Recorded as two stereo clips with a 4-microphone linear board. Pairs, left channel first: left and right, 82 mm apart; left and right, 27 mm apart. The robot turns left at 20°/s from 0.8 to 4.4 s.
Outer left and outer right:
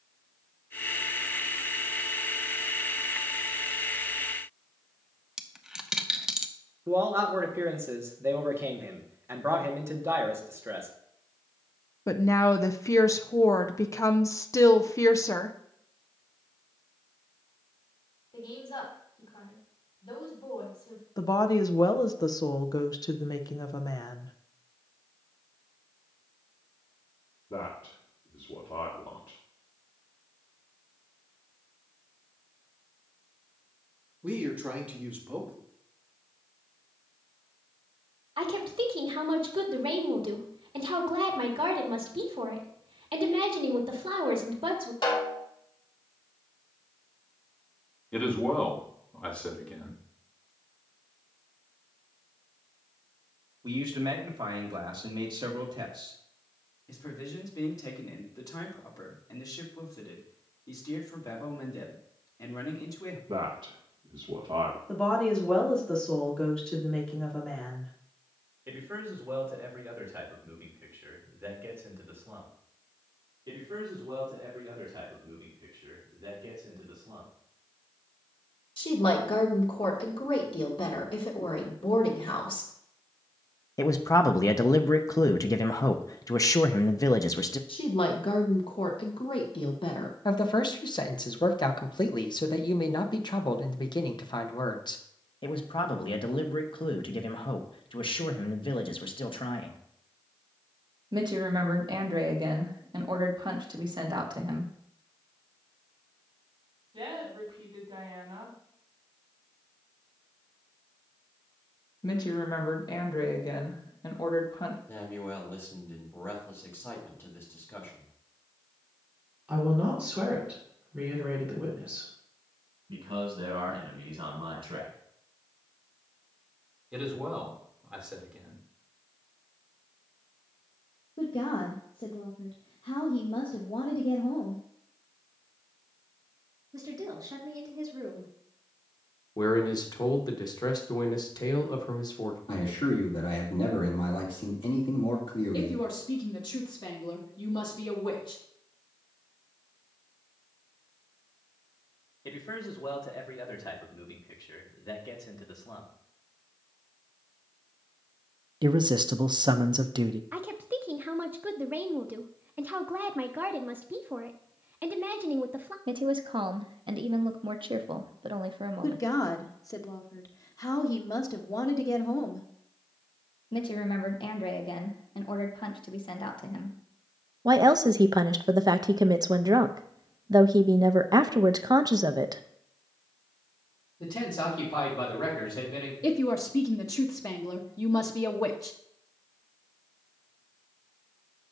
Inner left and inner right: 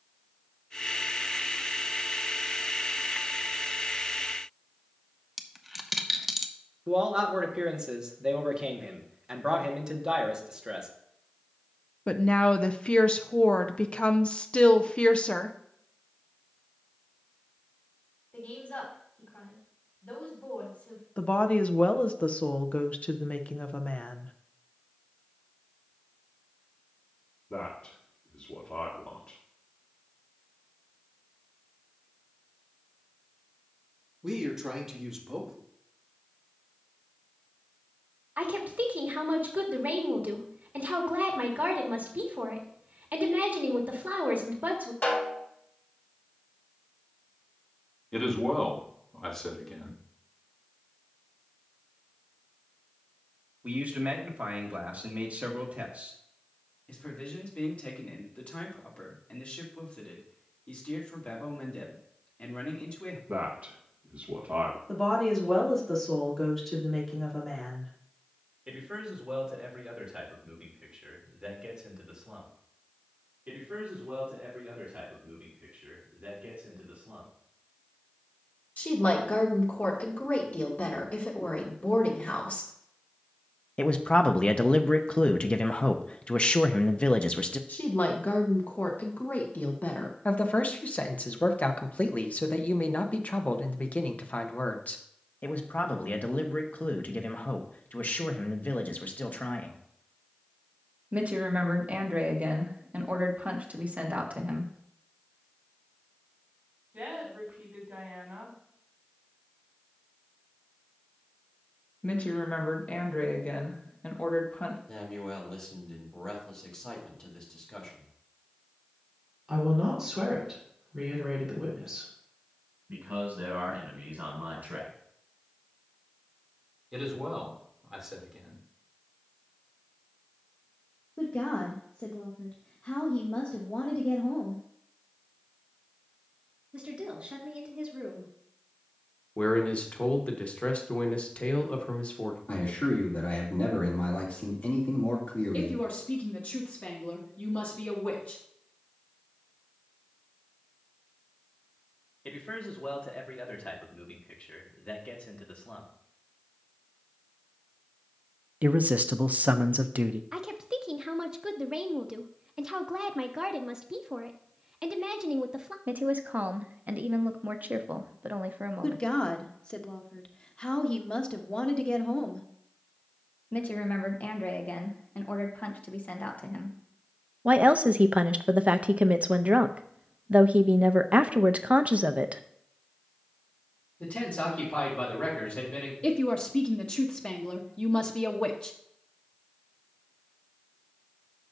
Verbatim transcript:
To all outward appearances they overcame him, and brought him into direst distress. But now the fierce horde becomes still fiercer. The game's up, he cried. Those boys have... The body as well as the soul goes to the making of a man. That is what I want. We are trying to use both. I kept thinking how much good the rain will do, and how glad my garden must be for it, and imagining what the flowers and buds would... It is well, I said again. We used a magnifying glass and made several tests. His provisions being taken in the time proper and the ship well fitted, he steered for Bab-el-Mandeb, and running into a... That is what I... The body as well as the soul goes to the making of a man. It refers as well to every other type of moving picture that gets into the slum. It refers as well to every other type of moving picture that gets into the slum. She'd like Garden Court a great deal better if it were a boarding house. It was probably a deliberate clue to give him hope, to assure him the villages were still... She'd like Garden Court a great deal better. Have the first few sentences worked out completely so that you may not be troubled in the beginning to find words. It was probably a deliberate clue to give him hope, to assure him the villages were still trying. Mitchie remembered Andre again, and ordered punch to be sent out to him. Dead, repeated Diana. Mitchie remembered Andre again, and ordered punch. Samuel listened in breathless excitement to this discussion. I will not swear it, reiterated the witness. Because there are enemies on my track. It is well, I said again. Good God, said Delaford, how he must have wanted to get home. Mister Dill shut me into his room, wherein is told the distressed duenna's tale of her misfortune. I assure you that I have never in my life seen anything more clearly. If you are speaking the truth, Spangler, you must be a witch. It refers as well to every other type of moving picture that gets into the slum. Irresistible summons of duty. I kept thinking how much good the rain will do, and how glad my garden must be for it, and imagining what the fl- Mittie was calm, and even looked more cheerful, but only for a moment. Good God, said Lawford, how he must have wanted to get home. Mittie remembered Andre again, and ordered punch to be sent out to him. Why else is he punished for the fact he commits when drunk, though he be never afterwards conscious of it? The tents occupied by the wreckers had been... If you are speaking the truth, Spangler, you must be a witch.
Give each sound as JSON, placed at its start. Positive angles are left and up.
{"t": 5.4, "sound": "a dropped coin", "side_deg": -5, "distance_m": 0.7}
{"t": 6.9, "sound": "a man speaking", "side_deg": -30, "distance_m": 1.6}
{"t": 12.1, "sound": "a woman speaking", "side_deg": 35, "distance_m": 0.5}
{"t": 18.3, "sound": "a woman speaking", "side_deg": 70, "distance_m": 4.0}
{"t": 21.2, "sound": "a woman speaking", "side_deg": 45, "distance_m": 0.7}
{"t": 27.5, "sound": "a man speaking", "side_deg": 70, "distance_m": 1.8}
{"t": 34.2, "sound": "a man speaking", "side_deg": -15, "distance_m": 2.0}
{"t": 38.4, "sound": "a woman speaking", "side_deg": -80, "distance_m": 2.0}
{"t": 45.0, "sound": "a snare drum", "side_deg": 65, "distance_m": 2.5}
{"t": 48.1, "sound": "a man speaking", "side_deg": 15, "distance_m": 2.0}
{"t": 53.6, "sound": "a man speaking", "side_deg": -60, "distance_m": 1.9}
{"t": 56.9, "sound": "a man speaking", "side_deg": 45, "distance_m": 2.5}
{"t": 63.3, "sound": "a man speaking", "side_deg": -65, "distance_m": 1.3}
{"t": 64.9, "sound": "a woman speaking", "side_deg": 10, "distance_m": 3.0}
{"t": 68.7, "sound": "a man speaking", "side_deg": -25, "distance_m": 3.0}
{"t": 73.5, "sound": "a man speaking", "side_deg": -60, "distance_m": 3.5}
{"t": 78.8, "sound": "a woman speaking", "side_deg": 80, "distance_m": 2.0}
{"t": 83.8, "sound": "a man speaking", "side_deg": 40, "distance_m": 0.7}
{"t": 87.7, "sound": "a woman speaking", "side_deg": 80, "distance_m": 1.2}
{"t": 90.2, "sound": "a man speaking", "side_deg": 60, "distance_m": 1.1}
{"t": 95.4, "sound": "a man speaking", "side_deg": 75, "distance_m": 1.1}
{"t": 101.1, "sound": "a woman speaking", "side_deg": -60, "distance_m": 1.6}
{"t": 106.9, "sound": "a woman speaking", "side_deg": -75, "distance_m": 5.5}
{"t": 112.0, "sound": "a woman speaking", "side_deg": 50, "distance_m": 1.5}
{"t": 114.9, "sound": "a man speaking", "side_deg": 25, "distance_m": 3.0}
{"t": 119.5, "sound": "a woman speaking", "side_deg": -15, "distance_m": 4.0}
{"t": 122.9, "sound": "a man speaking", "side_deg": -80, "distance_m": 5.0}
{"t": 126.9, "sound": "a man speaking", "side_deg": -10, "distance_m": 2.5}
{"t": 131.2, "sound": "a woman speaking", "side_deg": 80, "distance_m": 1.2}
{"t": 136.7, "sound": "a woman speaking", "side_deg": -45, "distance_m": 2.5}
{"t": 139.4, "sound": "a man speaking", "side_deg": 50, "distance_m": 1.2}
{"t": 142.5, "sound": "a man speaking", "side_deg": 85, "distance_m": 2.5}
{"t": 145.5, "sound": "a woman speaking", "side_deg": 60, "distance_m": 2.0}
{"t": 152.2, "sound": "a man speaking", "side_deg": 50, "distance_m": 1.7}
{"t": 158.6, "sound": "a man speaking", "side_deg": -60, "distance_m": 0.6}
{"t": 160.3, "sound": "a woman speaking", "side_deg": -25, "distance_m": 0.5}
{"t": 165.9, "sound": "a woman speaking", "side_deg": -70, "distance_m": 0.7}
{"t": 168.8, "sound": "a woman speaking", "side_deg": 40, "distance_m": 1.0}
{"t": 173.5, "sound": "a woman speaking", "side_deg": 65, "distance_m": 1.2}
{"t": 177.4, "sound": "a woman speaking", "side_deg": -50, "distance_m": 0.5}
{"t": 184.0, "sound": "a man speaking", "side_deg": 60, "distance_m": 3.0}
{"t": 186.0, "sound": "a woman speaking", "side_deg": 40, "distance_m": 0.9}